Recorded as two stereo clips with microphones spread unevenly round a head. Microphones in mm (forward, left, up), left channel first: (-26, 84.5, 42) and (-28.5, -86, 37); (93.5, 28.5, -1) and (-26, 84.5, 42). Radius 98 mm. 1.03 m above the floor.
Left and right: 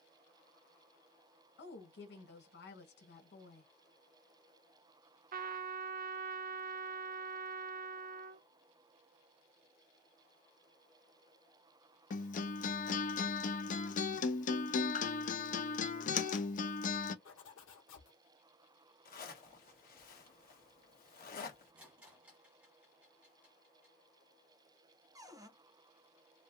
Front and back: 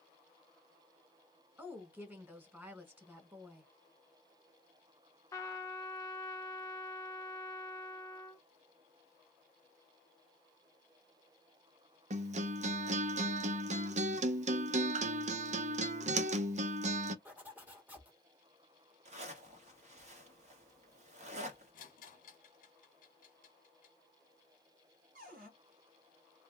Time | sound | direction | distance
1.6 | a woman speaking | 75° left | 1.9 m
5.3 | a trumpet | 75° right | 0.6 m
12.1 | a guitar | 135° left | 0.5 m
17.2 | a zipper | 85° left | 1.4 m
19.1 | a zipper | 115° left | 1.5 m
21.7 | a rattle | 10° right | 1.3 m
25.1 | a cupboard door | 160° right | 0.8 m